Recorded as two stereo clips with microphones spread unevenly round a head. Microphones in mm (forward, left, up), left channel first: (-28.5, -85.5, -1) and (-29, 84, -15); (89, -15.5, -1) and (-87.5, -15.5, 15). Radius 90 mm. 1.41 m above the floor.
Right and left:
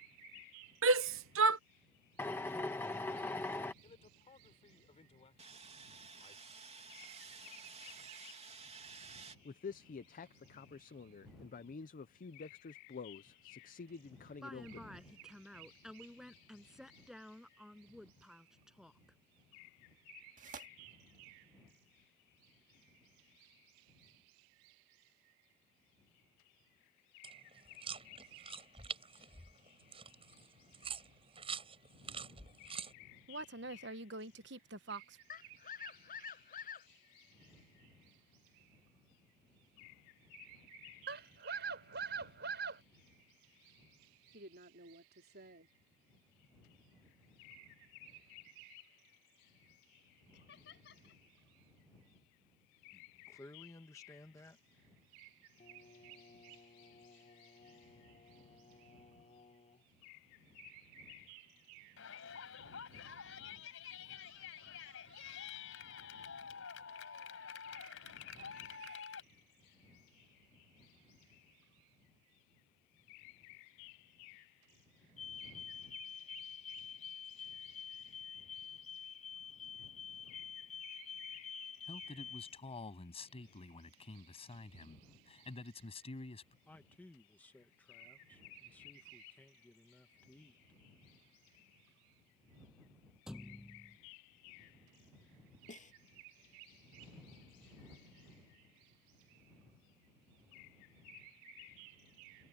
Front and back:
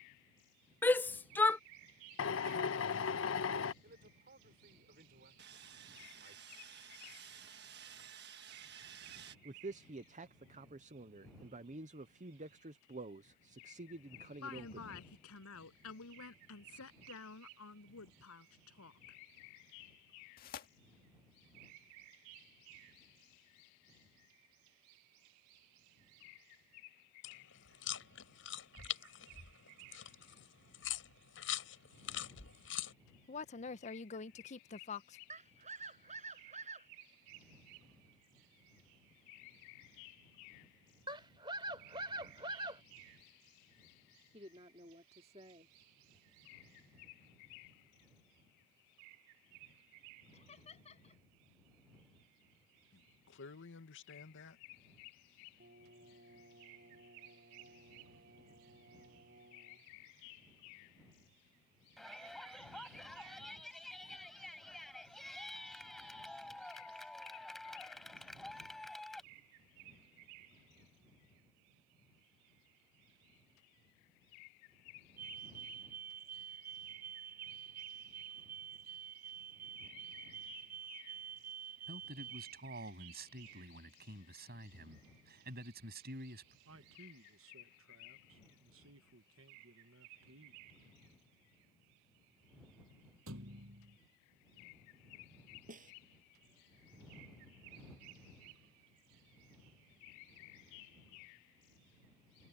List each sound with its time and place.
0.8 s a shout: 80° left
2.2 s a drill: 10° right
3.8 s a man speaking: 145° right
5.4 s sawing: 145° left
9.4 s a man speaking: 130° right
14.4 s a woman speaking: straight ahead
20.4 s tearing paper: 40° left
27.2 s chewing: 25° left
33.3 s a woman speaking: 55° left
35.3 s a scream: 130° right
41.1 s a scream: 115° left
44.3 s a woman speaking: 120° left
50.3 s laughter: 55° right
52.9 s a man speaking: 15° right
55.6 s singing: 145° right
62.0 s a shout: 90° right
75.2 s a fire alarm: 140° right
81.9 s a man speaking: 145° right
86.7 s a man speaking: 170° right
93.3 s a thud: 175° left
95.7 s a snare drum: 135° right